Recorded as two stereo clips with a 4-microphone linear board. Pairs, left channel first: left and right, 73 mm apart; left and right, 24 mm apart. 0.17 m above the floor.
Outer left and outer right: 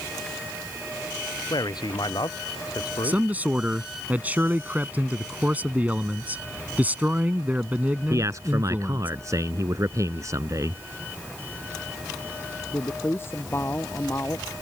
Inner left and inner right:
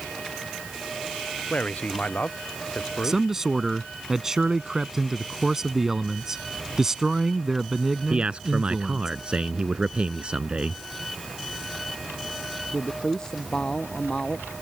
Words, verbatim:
Where is he, my love? Some disorder had surely crept into the course of the elements, destroying their benignant He asked for influence. my card, saying he would repay me someday. Did the priest bow or mow it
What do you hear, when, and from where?
1.5 s a man speaking: 70° left (ahead or behind)
3.0 s a man speaking: 20° right (ahead or behind)
8.1 s a man speaking: 50° right (ahead or behind)
12.7 s a woman speaking: 30° left (ahead or behind)